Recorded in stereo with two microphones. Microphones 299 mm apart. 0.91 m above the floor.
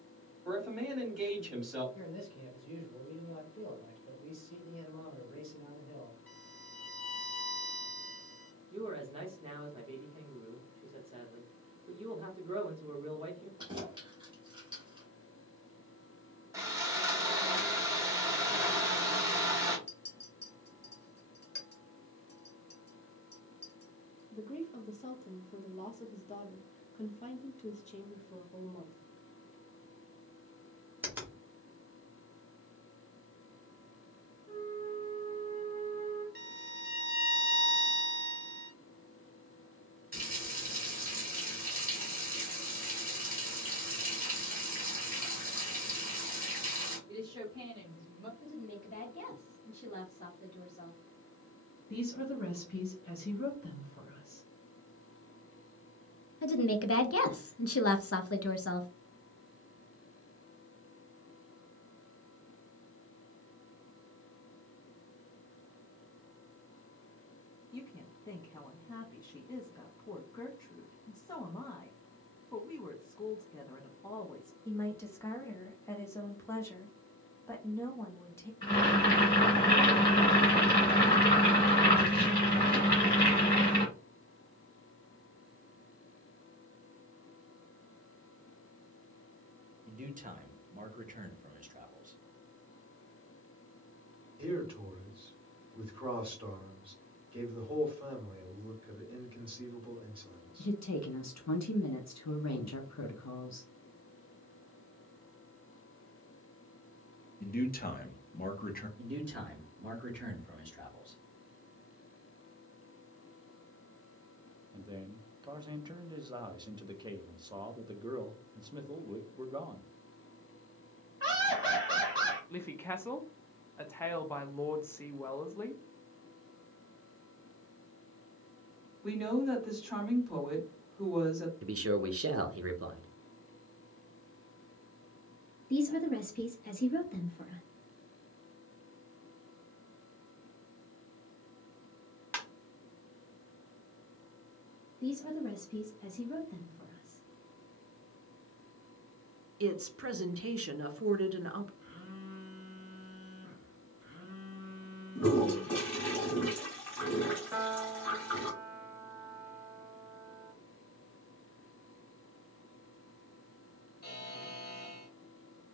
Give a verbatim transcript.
Or if a man engage himself... Here in this camp, as usual, we didn't like feel it much, but we see the anemometer racing on the hill. You are as nice now as my baby kangaroo, she said sadly, but you will have to grow into a real wife here. The grief of the Sultan for the loss of his daughter confined him to his chamber for a whole month. It is Chopin and his mother. You didn't make a bad guess. And she laughed softly to herself. These are the recipes as he wrote them for us. I didn't make a bad guess. And she laughed softly to herself. You can't think how unhappy she is about poor Gertrude, and so am I. For we were at school together and have always... He might discard her at his own pleasure, but no one would take... In due time, Mark returned from his travels. Dear Torres, with crossed arms, gave the whole family a look of inconceivable insolence. It had taken us twenty minutes to arrange our protocols. In due time, Mark returned. In due time, Mark returned from his travels. And then Tarzan turned his eyes into the cave and saw that the girl and Smith Oldwood were gone. Liffey Castle, a tale by Lord C. Wellesley. We know that this charming poet, who was a... To be sure we shall, he replied. These are the recipes as he wrote them for us. These are the recipes as he wrote them for us. Its presentation afforded an up...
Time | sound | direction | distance
0.5 | a man speaking | centre (ahead or behind) | 1.9 m
1.9 | a man speaking | 20° left (ahead or behind) | 1.4 m
6.3 | a violin | 5° left (ahead or behind) | 1.1 m
8.7 | a man speaking | 20° right (ahead or behind) | 0.9 m
13.6 | keys jangling | 15° right (ahead or behind) | 1.4 m
16.5 | sawing | 10° right (ahead or behind) | 0.9 m
19.9 | a clink | 35° left (ahead or behind) | 1.0 m
24.3 | a woman speaking | 25° left (ahead or behind) | 0.9 m
31.0 | a finger snap | 5° right (ahead or behind) | 0.9 m
34.5 | a flute | 30° left (ahead or behind) | 1.6 m
36.4 | a violin | 35° right (ahead or behind) | 0.6 m
40.1 | a running tap | 30° right (ahead or behind) | 1.7 m
47.1 | a woman speaking | 15° right (ahead or behind) | 1.0 m
48.4 | a woman speaking | 25° left (ahead or behind) | 1.2 m
51.9 | a woman speaking | 30° left (ahead or behind) | 1.3 m
56.4 | a woman speaking | 50° left (ahead or behind) | 0.5 m
67.7 | a woman speaking | 15° left (ahead or behind) | 0.7 m
74.7 | a woman speaking | 10° left (ahead or behind) | 0.9 m
78.6 | boiling | 15° left (ahead or behind) | 2.0 m
89.9 | a man speaking | 25° right (ahead or behind) | 0.7 m
94.4 | a man speaking | 15° right (ahead or behind) | 1.6 m
100.6 | a woman speaking | 60° left (ahead or behind) | 0.6 m
107.4 | a man speaking | 30° left (ahead or behind) | 0.7 m
109.0 | a man speaking | 35° right (ahead or behind) | 1.7 m
114.7 | a man speaking | 15° right (ahead or behind) | 0.5 m
121.2 | laughter | 15° right (ahead or behind) | 1.7 m
122.5 | a woman speaking | 10° left (ahead or behind) | 0.5 m
129.0 | a woman speaking | centre (ahead or behind) | 1.9 m
131.6 | a man speaking | 50° right (ahead or behind) | 0.6 m
135.7 | a woman speaking | 30° left (ahead or behind) | 0.9 m
142.3 | a ringtone | 5° left (ahead or behind) | 1.3 m
145.0 | a woman speaking | 10° left (ahead or behind) | 0.7 m
149.6 | a woman speaking | 50° right (ahead or behind) | 0.6 m
151.8 | a phone buzzing | 40° right (ahead or behind) | 1.5 m
155.2 | a toilet flushing | 5° left (ahead or behind) | 1.5 m
157.5 | a piano | 10° right (ahead or behind) | 0.7 m
164.0 | a buzzer | 35° left (ahead or behind) | 1.1 m